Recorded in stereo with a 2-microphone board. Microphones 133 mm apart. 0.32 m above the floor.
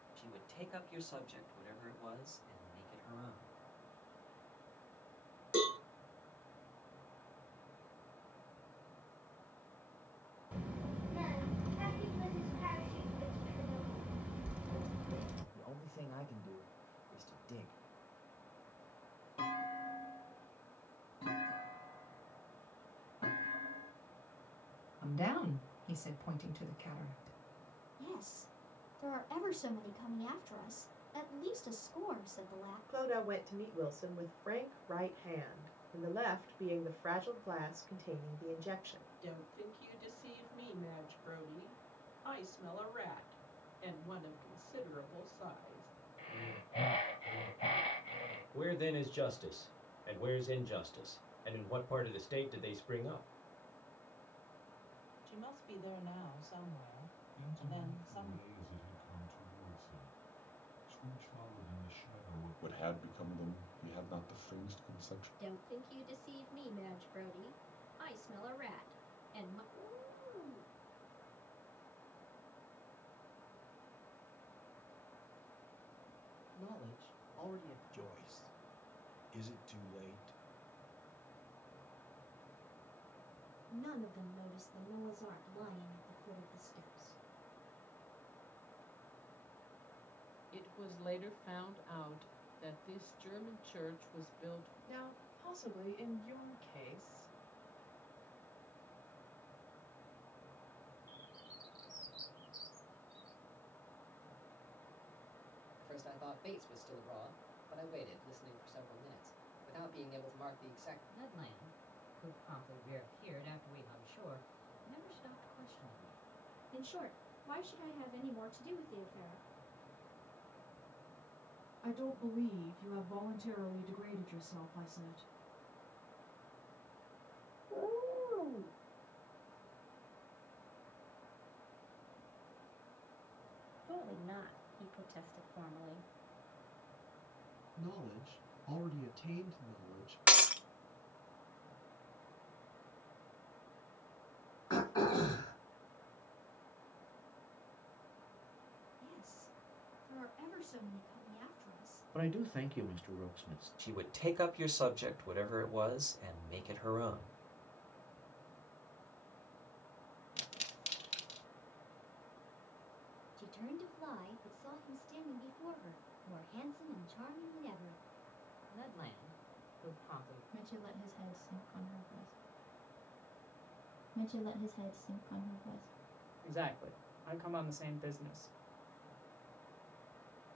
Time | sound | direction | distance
0.2 | a man speaking | 5° left (ahead or behind) | 1.7 m
5.5 | a cowbell | 10° right (ahead or behind) | 3.5 m
10.5 | a child speaking | 10° right (ahead or behind) | 0.8 m
15.5 | a man speaking | 25° left (ahead or behind) | 0.9 m
19.4 | a clunk | 45° left (ahead or behind) | 2.5 m
25.0 | a woman speaking | 25° left (ahead or behind) | 1.9 m
28.0 | a woman speaking | 35° left (ahead or behind) | 1.8 m
32.9 | a woman speaking | 20° right (ahead or behind) | 1.1 m
39.2 | a woman speaking | 25° left (ahead or behind) | 3.5 m
46.2 | breathing | 50° left (ahead or behind) | 1.2 m
48.5 | a man speaking | 30° left (ahead or behind) | 1.5 m
55.3 | a woman speaking | 55° left (ahead or behind) | 2.0 m
57.4 | a man speaking | 55° left (ahead or behind) | 2.5 m
62.6 | a man speaking | 45° left (ahead or behind) | 1.2 m
65.4 | a woman speaking | centre (ahead or behind) | 3.5 m
69.7 | a cat meowing | 15° left (ahead or behind) | 4 m
76.5 | a man speaking | 15° left (ahead or behind) | 1.5 m
77.9 | a man speaking | 5° left (ahead or behind) | 0.9 m
83.7 | a woman speaking | centre (ahead or behind) | 3.5 m
90.5 | a woman speaking | 10° left (ahead or behind) | 0.9 m
94.9 | a woman speaking | 5° left (ahead or behind) | 4.5 m
101.1 | a bird | 25° left (ahead or behind) | 4 m
105.8 | a man speaking | centre (ahead or behind) | 1.5 m
111.1 | a man speaking | 10° left (ahead or behind) | 4 m
116.7 | a woman speaking | 20° left (ahead or behind) | 3.5 m
121.8 | a woman speaking | centre (ahead or behind) | 3.5 m
127.7 | a cat meowing | 5° left (ahead or behind) | 3.5 m
133.9 | a woman speaking | 15° right (ahead or behind) | 1.7 m
137.8 | a man speaking | 5° right (ahead or behind) | 4.5 m
140.3 | breaking glass | 10° right (ahead or behind) | 0.8 m
144.7 | throat clearing | 30° left (ahead or behind) | 3 m
149.0 | a woman speaking | 5° left (ahead or behind) | 3 m
152.1 | a man speaking | 10° right (ahead or behind) | 0.9 m
153.8 | a man speaking | 30° right (ahead or behind) | 1.1 m
160.4 | a pop | 65° left (ahead or behind) | 1.5 m
163.4 | a woman speaking | 5° left (ahead or behind) | 3.5 m
168.7 | a man speaking | 20° left (ahead or behind) | 1.2 m
170.5 | a woman speaking | centre (ahead or behind) | 3.5 m
174.2 | a woman speaking | 45° left (ahead or behind) | 2.5 m
176.4 | a woman speaking | 25° right (ahead or behind) | 1.2 m